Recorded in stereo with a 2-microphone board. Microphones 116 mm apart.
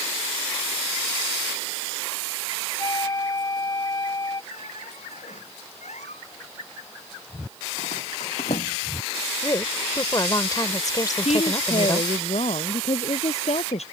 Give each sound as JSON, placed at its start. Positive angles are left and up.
{"t": 2.8, "sound": "a flute", "side_deg": 35}
{"t": 4.5, "sound": "a squeak", "side_deg": 80}
{"t": 9.4, "sound": "a woman speaking", "side_deg": 35}
{"t": 11.2, "sound": "a woman speaking", "side_deg": 65}